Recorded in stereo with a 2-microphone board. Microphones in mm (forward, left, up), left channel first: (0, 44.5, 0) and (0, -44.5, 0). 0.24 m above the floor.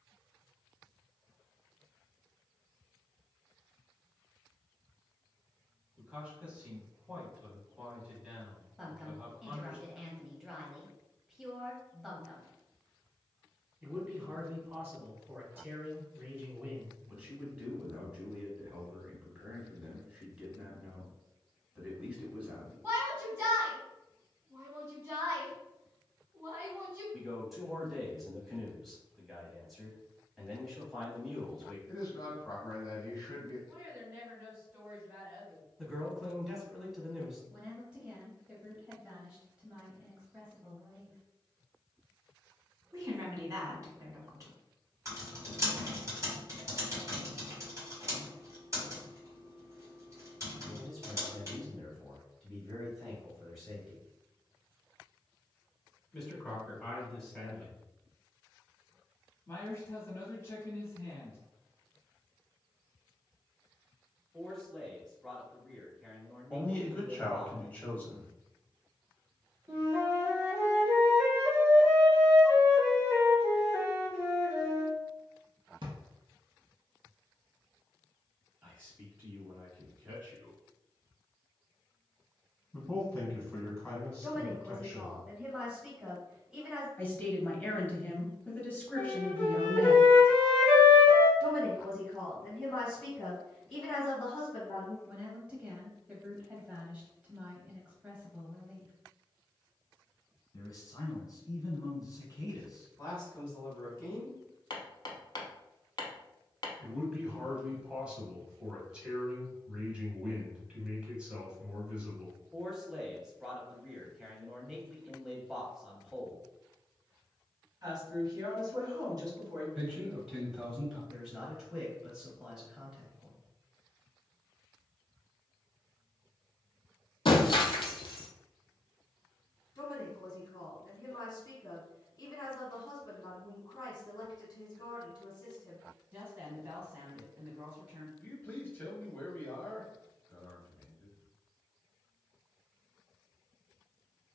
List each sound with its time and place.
6.0 s a man speaking: 15° right (ahead or behind), 1.5 m
8.8 s a woman speaking: 5° right (ahead or behind), 1.0 m
13.8 s a man speaking: 25° right (ahead or behind), 1.4 m
17.1 s a man speaking: 15° right (ahead or behind), 1.3 m
22.8 s a shout: 20° right (ahead or behind), 2.0 m
27.1 s a man speaking: centre (ahead or behind), 1.4 m
31.9 s a man speaking: 35° left (ahead or behind), 1.4 m
33.7 s a woman speaking: 30° right (ahead or behind), 1.7 m
35.8 s a man speaking: centre (ahead or behind), 1.4 m
37.5 s a woman speaking: 10° right (ahead or behind), 0.9 m
42.9 s a woman speaking: 40° right (ahead or behind), 1.5 m
45.0 s typing on a keyboard: 35° right (ahead or behind), 1.6 m
50.7 s a man speaking: 5° right (ahead or behind), 1.7 m
56.1 s a man speaking: 5° left (ahead or behind), 1.6 m
59.5 s a man speaking: 30° left (ahead or behind), 1.5 m
64.3 s a man speaking: centre (ahead or behind), 1.5 m
66.5 s a man speaking: 15° left (ahead or behind), 1.0 m
69.7 s a flute: 30° right (ahead or behind), 1.0 m
75.8 s a drawer: 65° right (ahead or behind), 0.7 m
78.6 s a man speaking: 25° right (ahead or behind), 1.3 m
82.7 s a man speaking: 10° left (ahead or behind), 1.6 m
84.2 s a woman speaking: 10° right (ahead or behind), 1.5 m
87.0 s a woman speaking: 20° left (ahead or behind), 1.0 m
89.0 s a flute: 20° left (ahead or behind), 1.6 m
91.4 s a woman speaking: 5° left (ahead or behind), 1.8 m
95.0 s a woman speaking: 15° right (ahead or behind), 1.0 m
100.5 s a man speaking: 45° left (ahead or behind), 1.6 m
103.0 s a man speaking: 25° left (ahead or behind), 1.0 m
104.7 s hammering: 55° left (ahead or behind), 0.6 m
106.8 s a man speaking: 10° right (ahead or behind), 1.3 m
112.5 s a man speaking: 5° right (ahead or behind), 1.0 m
117.8 s a woman speaking: 40° right (ahead or behind), 1.7 m
119.8 s a man speaking: 10° right (ahead or behind), 0.9 m
121.1 s a man speaking: 5° right (ahead or behind), 0.9 m
127.2 s breaking glass: 70° left (ahead or behind), 0.5 m
129.8 s a woman speaking: 45° left (ahead or behind), 1.4 m
136.1 s a woman speaking: 25° right (ahead or behind), 1.9 m
138.2 s a man speaking: 20° left (ahead or behind), 1.0 m